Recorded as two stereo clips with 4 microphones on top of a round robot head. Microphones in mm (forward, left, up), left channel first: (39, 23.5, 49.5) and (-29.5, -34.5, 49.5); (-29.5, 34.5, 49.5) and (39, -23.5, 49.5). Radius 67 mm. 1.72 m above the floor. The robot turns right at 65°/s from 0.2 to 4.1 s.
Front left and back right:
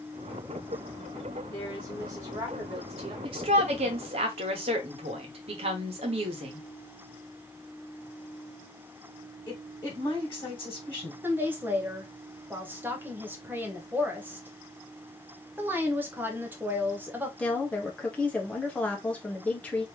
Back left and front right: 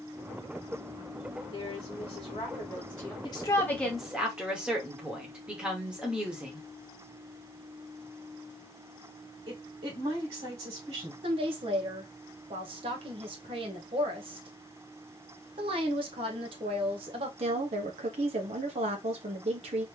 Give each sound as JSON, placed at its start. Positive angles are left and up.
{"t": 1.4, "sound": "a woman speaking", "azimuth_deg": 110, "distance_m": 1.7}
{"t": 3.2, "sound": "a woman speaking", "azimuth_deg": -175, "distance_m": 1.3}
{"t": 9.5, "sound": "a woman speaking", "azimuth_deg": -25, "distance_m": 1.8}
{"t": 11.2, "sound": "a woman speaking", "azimuth_deg": -70, "distance_m": 1.1}
{"t": 17.4, "sound": "a woman speaking", "azimuth_deg": -35, "distance_m": 1.1}